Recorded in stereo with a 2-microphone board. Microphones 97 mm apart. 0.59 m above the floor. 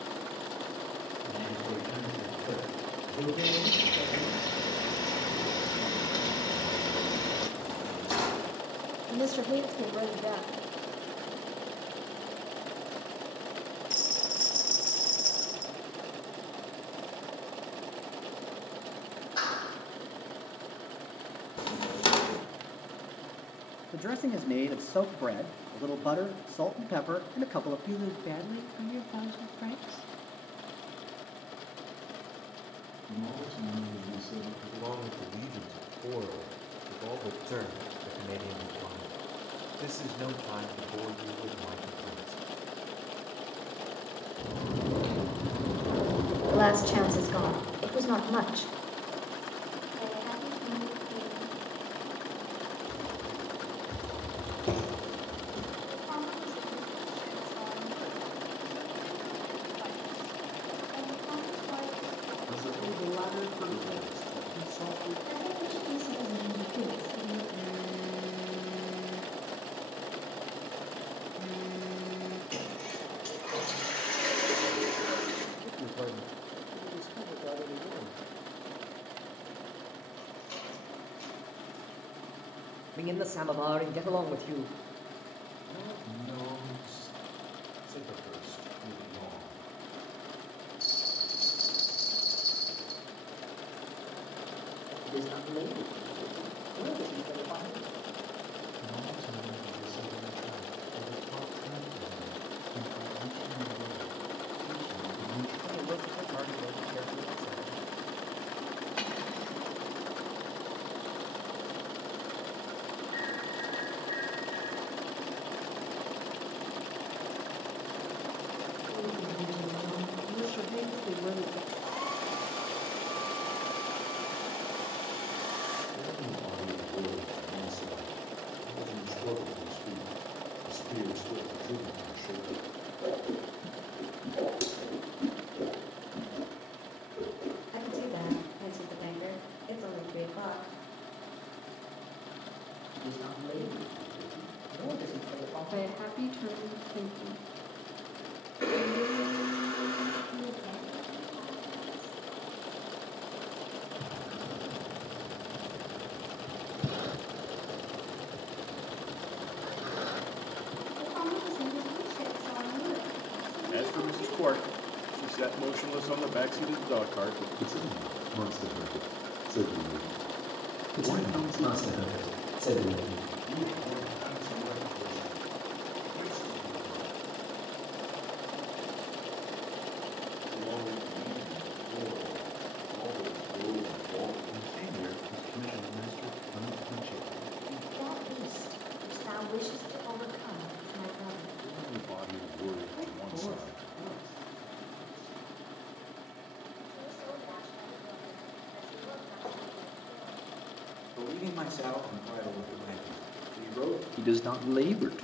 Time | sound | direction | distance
1.2 | a man speaking | 65° left (ahead or behind) | 3 m
3.4 | a bird | 45° left (ahead or behind) | 0.9 m
7.6 | a crack | 55° left (ahead or behind) | 6.5 m
9.1 | a woman speaking | 40° right (ahead or behind) | 0.8 m
13.9 | a bell | 55° right (ahead or behind) | 0.5 m
19.4 | a clap | 55° left (ahead or behind) | 3 m
21.6 | a crack | 65° left (ahead or behind) | 1.0 m
23.9 | a man speaking | 20° left (ahead or behind) | 0.6 m
27.9 | a woman speaking | 35° left (ahead or behind) | 0.6 m
33.1 | a man speaking | 75° left (ahead or behind) | 4 m
34.6 | a man speaking | 35° right (ahead or behind) | 1.9 m
37.5 | a man speaking | 30° right (ahead or behind) | 0.9 m
44.4 | snoring | 65° left (ahead or behind) | 2.5 m
46.5 | a woman speaking | 15° left (ahead or behind) | 1.2 m
50.0 | a woman speaking | 15° left (ahead or behind) | 3 m
52.9 | typing on a keyboard | 60° left (ahead or behind) | 3.5 m
55.9 | a woman speaking | centre (ahead or behind) | 2.5 m
62.5 | a man speaking | 35° left (ahead or behind) | 1.0 m
65.2 | a woman speaking | 65° left (ahead or behind) | 4.5 m
67.5 | a phone buzzing | 15° left (ahead or behind) | 3.5 m
72.5 | a toilet flushing | 15° left (ahead or behind) | 3 m
75.5 | a man speaking | 25° right (ahead or behind) | 0.7 m
80.2 | a rattle | 25° left (ahead or behind) | 3 m
83.0 | a man speaking | 25° right (ahead or behind) | 0.7 m
85.7 | a man speaking | 65° left (ahead or behind) | 1.4 m
90.8 | a bell | 65° left (ahead or behind) | 1.0 m
95.0 | a man speaking | 30° left (ahead or behind) | 1.6 m
98.8 | a man speaking | 65° left (ahead or behind) | 2.5 m
105.6 | a man speaking | 25° right (ahead or behind) | 0.8 m
109.0 | cutlery clinking | 15° left (ahead or behind) | 1.2 m
113.1 | an alarm | 70° left (ahead or behind) | 4.5 m
118.9 | a woman speaking | 70° left (ahead or behind) | 5.5 m
120.2 | a woman speaking | 20° left (ahead or behind) | 1.4 m
121.7 | a hair dryer | 55° left (ahead or behind) | 5 m
126.0 | a man speaking | 45° left (ahead or behind) | 2.0 m
132.5 | a whoosh | 25° right (ahead or behind) | 3 m
137.7 | a woman speaking | 65° left (ahead or behind) | 1.7 m
142.9 | a man speaking | 25° left (ahead or behind) | 3.5 m
145.7 | a woman speaking | 15° left (ahead or behind) | 1.2 m
148.6 | a blender | 40° left (ahead or behind) | 5 m
150.3 | a woman speaking | 60° left (ahead or behind) | 4.5 m
154.0 | breathing | 30° right (ahead or behind) | 0.8 m
161.0 | a woman speaking | 35° left (ahead or behind) | 6 m
163.7 | a man speaking | 30° left (ahead or behind) | 0.7 m
167.6 | a man speaking | 30° left (ahead or behind) | 0.8 m
170.9 | a man speaking | 55° left (ahead or behind) | 3 m
173.4 | a man speaking | 65° left (ahead or behind) | 3.5 m
180.4 | a man speaking | 50° left (ahead or behind) | 6.5 m
184.5 | a man speaking | 15° left (ahead or behind) | 0.9 m
187.9 | a woman speaking | 20° right (ahead or behind) | 2 m
191.6 | a man speaking | 5° left (ahead or behind) | 0.7 m
192.9 | a woman speaking | 20° left (ahead or behind) | 5.5 m
196.9 | a woman speaking | 35° left (ahead or behind) | 2.5 m
199.4 | a clink | 40° left (ahead or behind) | 1.0 m
201.2 | a man speaking | 25° left (ahead or behind) | 1.8 m
204.2 | a man speaking | 10° left (ahead or behind) | 0.6 m